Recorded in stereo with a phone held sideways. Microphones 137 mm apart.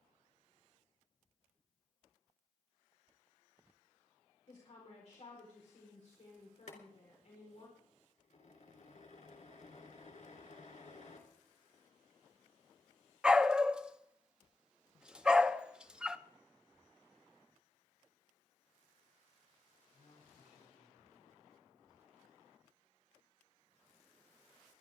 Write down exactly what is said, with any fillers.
His comrades shouted to see him standing firmly there, and in one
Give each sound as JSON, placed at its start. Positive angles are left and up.
{"t": 4.5, "sound": "a woman speaking", "side_deg": 60, "distance_m": 4.5}
{"t": 6.7, "sound": "boiling", "side_deg": 60, "distance_m": 3.5}
{"t": 13.2, "sound": "a dog barking", "side_deg": -5, "distance_m": 0.7}
{"t": 19.9, "sound": "a man speaking", "side_deg": 80, "distance_m": 9.5}